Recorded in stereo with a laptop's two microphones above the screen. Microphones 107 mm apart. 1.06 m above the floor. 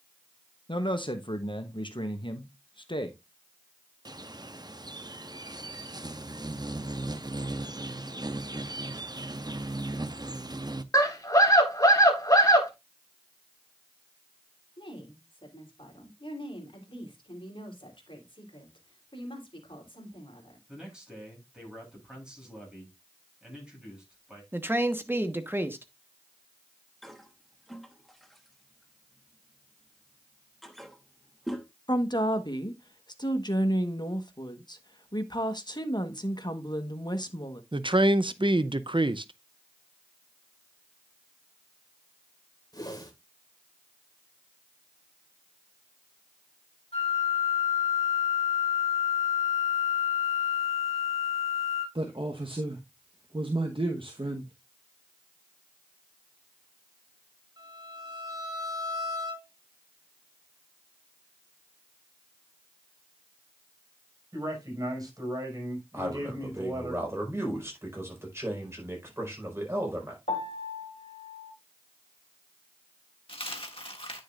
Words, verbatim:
No, no, said Ferdinand, restraining him. Stay. Nay, said Maspero, your name, at least, can be no such great secret, for you must be called something or other. The next day, they were at the prince's levee, and introduced by... The train's speed decreased. From Derby, still journeying northwards, we passed two months in Cumberland and Westmoreland. The train's speed decreased. That officer was my dearest friend. He recognized the writing. I remember being rather amused because of the change in the expression of the elder man.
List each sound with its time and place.
0.7 s a man speaking: 50° left (ahead or behind), 0.8 m
4.0 s a bird: 40° right (ahead or behind), 0.6 m
10.9 s a scream: 30° left (ahead or behind), 4 m
14.8 s a woman speaking: 55° left (ahead or behind), 3.5 m
20.7 s a man speaking: 5° right (ahead or behind), 7.5 m
24.5 s a man speaking: 20° right (ahead or behind), 1.2 m
27.0 s a toilet flushing: centre (ahead or behind), 0.9 m
31.9 s a woman speaking: 40° left (ahead or behind), 1.2 m
37.7 s a man speaking: 50° right (ahead or behind), 0.5 m
42.7 s a whoosh: 40° left (ahead or behind), 1.8 m
46.9 s a flute: 65° left (ahead or behind), 2.5 m
52.0 s a man speaking: 55° right (ahead or behind), 1.1 m
57.6 s a violin: 40° right (ahead or behind), 3.5 m
64.3 s a man speaking: 35° right (ahead or behind), 5.5 m
65.9 s a man speaking: 25° right (ahead or behind), 4.5 m
70.3 s a piano: 75° left (ahead or behind), 1.9 m
73.3 s a dropped coin: 55° left (ahead or behind), 1.4 m